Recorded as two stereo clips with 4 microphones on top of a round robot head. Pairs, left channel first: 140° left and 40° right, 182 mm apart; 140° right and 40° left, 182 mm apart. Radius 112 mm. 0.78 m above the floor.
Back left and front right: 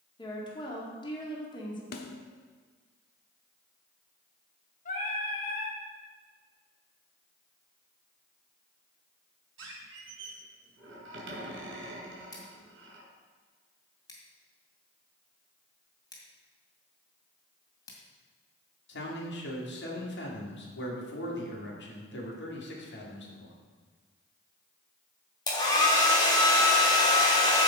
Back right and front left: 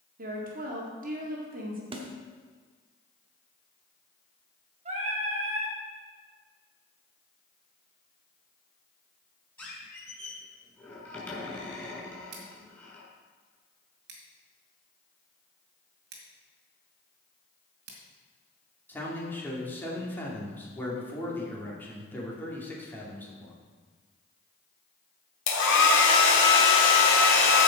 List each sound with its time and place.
0.2 s a woman speaking: 75° left, 2 m
1.9 s a snare drum: 100° left, 0.9 m
4.8 s singing: 95° left, 1.9 m
9.6 s a squeak: 60° right, 3 m
12.3 s scissors: 70° left, 2 m
18.9 s a man speaking: 140° left, 2.5 m
25.5 s a hair dryer: 150° right, 2 m